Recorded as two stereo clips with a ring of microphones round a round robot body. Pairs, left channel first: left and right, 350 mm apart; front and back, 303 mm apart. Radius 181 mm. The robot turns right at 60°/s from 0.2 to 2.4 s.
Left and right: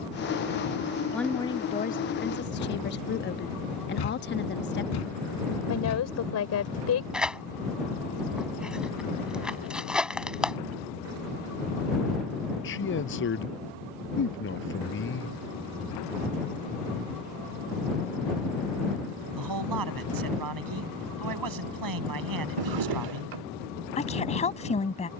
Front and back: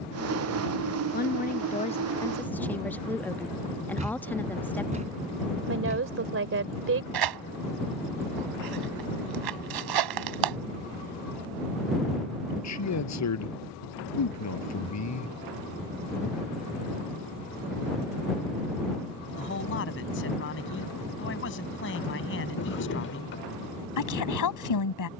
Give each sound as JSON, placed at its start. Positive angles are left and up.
{"t": 1.1, "sound": "a woman speaking", "azimuth_deg": 5}
{"t": 4.0, "sound": "a thud", "azimuth_deg": 115}
{"t": 5.7, "sound": "a woman speaking", "azimuth_deg": 135}
{"t": 7.1, "sound": "tearing paper", "azimuth_deg": 180}
{"t": 12.6, "sound": "a man speaking", "azimuth_deg": 30}
{"t": 19.4, "sound": "a man speaking", "azimuth_deg": -60}
{"t": 22.6, "sound": "a drawer", "azimuth_deg": -60}
{"t": 24.0, "sound": "a woman speaking", "azimuth_deg": 20}